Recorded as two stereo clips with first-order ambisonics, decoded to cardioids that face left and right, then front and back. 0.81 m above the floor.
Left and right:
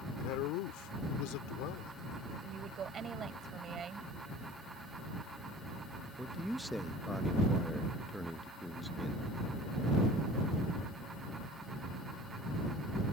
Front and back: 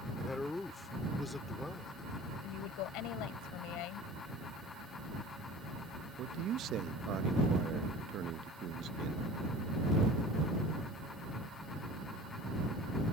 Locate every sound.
0.2 s a man speaking: 80° left
2.4 s a woman speaking: 25° right
6.2 s a man speaking: straight behind